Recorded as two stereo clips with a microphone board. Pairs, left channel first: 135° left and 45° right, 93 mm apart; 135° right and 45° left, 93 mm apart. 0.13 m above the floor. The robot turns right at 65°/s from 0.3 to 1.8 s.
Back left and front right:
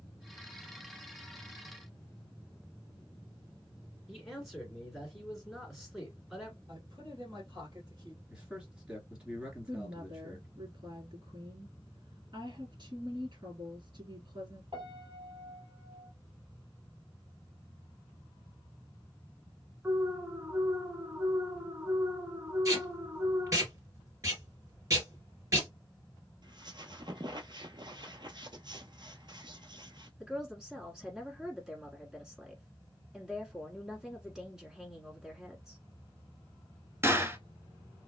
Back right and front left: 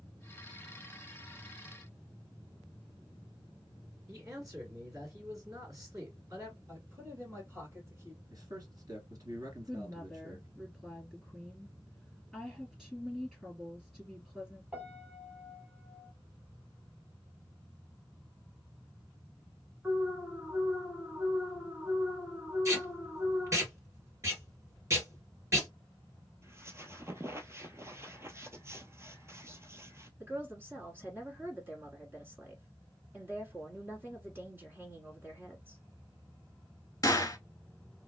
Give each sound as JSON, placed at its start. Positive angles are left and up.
{"t": 4.1, "sound": "a man speaking", "azimuth_deg": 40, "distance_m": 2.0}
{"t": 6.7, "sound": "a man speaking", "azimuth_deg": -5, "distance_m": 2.5}
{"t": 8.3, "sound": "a man speaking", "azimuth_deg": 30, "distance_m": 1.8}
{"t": 9.7, "sound": "a woman speaking", "azimuth_deg": -40, "distance_m": 2.5}
{"t": 14.7, "sound": "a piano", "azimuth_deg": -20, "distance_m": 2.5}
{"t": 19.8, "sound": "an alarm", "azimuth_deg": -10, "distance_m": 0.8}
{"t": 22.6, "sound": "tape being pulled", "azimuth_deg": -5, "distance_m": 2.0}
{"t": 26.4, "sound": "a squeak", "azimuth_deg": -15, "distance_m": 0.6}
{"t": 30.2, "sound": "a woman speaking", "azimuth_deg": 30, "distance_m": 1.2}
{"t": 37.0, "sound": "a gunshot", "azimuth_deg": -95, "distance_m": 0.8}